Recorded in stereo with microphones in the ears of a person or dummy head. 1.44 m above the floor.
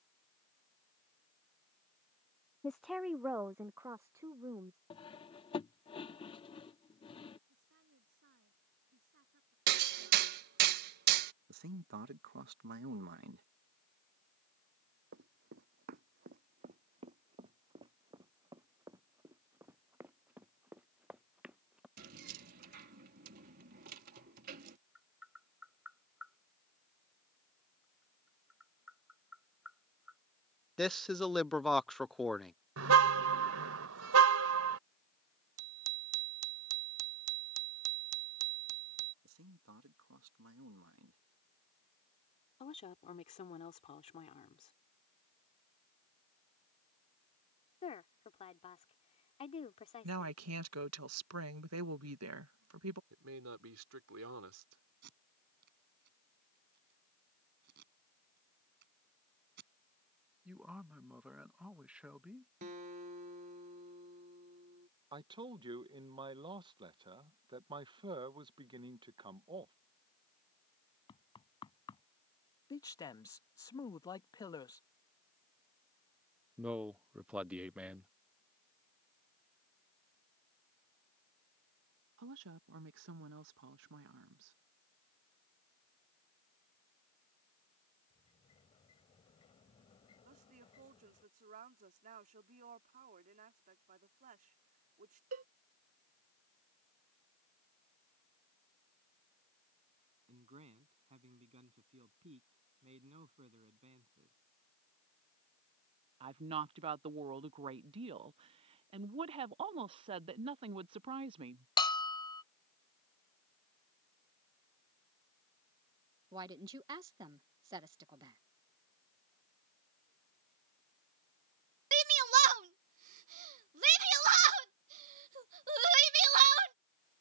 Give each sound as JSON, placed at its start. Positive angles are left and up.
{"t": 2.6, "sound": "a woman speaking", "side_deg": 5}
{"t": 4.9, "sound": "cutlery clinking", "side_deg": 30}
{"t": 7.5, "sound": "a woman speaking", "side_deg": -65}
{"t": 9.7, "sound": "hammering", "side_deg": -50}
{"t": 11.5, "sound": "a man speaking", "side_deg": -60}
{"t": 15.1, "sound": "running footsteps", "side_deg": -55}
{"t": 22.0, "sound": "keys jangling", "side_deg": -50}
{"t": 24.9, "sound": "tapping", "side_deg": -10}
{"t": 30.8, "sound": "a man speaking", "side_deg": 5}
{"t": 32.8, "sound": "a car horn", "side_deg": -80}
{"t": 35.6, "sound": "a bicycle bell", "side_deg": -80}
{"t": 39.2, "sound": "a man speaking", "side_deg": -75}
{"t": 42.6, "sound": "a woman speaking", "side_deg": 35}
{"t": 47.8, "sound": "a woman speaking", "side_deg": 30}
{"t": 50.0, "sound": "a woman speaking", "side_deg": -80}
{"t": 53.1, "sound": "a man speaking", "side_deg": -80}
{"t": 55.0, "sound": "tape being pulled", "side_deg": -55}
{"t": 60.5, "sound": "a man speaking", "side_deg": -5}
{"t": 62.6, "sound": "a guitar", "side_deg": -40}
{"t": 65.1, "sound": "a man speaking", "side_deg": -30}
{"t": 71.1, "sound": "knocking", "side_deg": 25}
{"t": 72.7, "sound": "a man speaking", "side_deg": 20}
{"t": 76.6, "sound": "a man speaking", "side_deg": -5}
{"t": 82.2, "sound": "a woman speaking", "side_deg": -70}
{"t": 88.1, "sound": "a sliding door", "side_deg": 25}
{"t": 90.2, "sound": "a woman speaking", "side_deg": -50}
{"t": 95.3, "sound": "a cowbell", "side_deg": -50}
{"t": 100.3, "sound": "a man speaking", "side_deg": -40}
{"t": 106.2, "sound": "a woman speaking", "side_deg": -35}
{"t": 111.8, "sound": "a bell", "side_deg": 25}
{"t": 116.3, "sound": "a woman speaking", "side_deg": -20}
{"t": 121.9, "sound": "a shout", "side_deg": -40}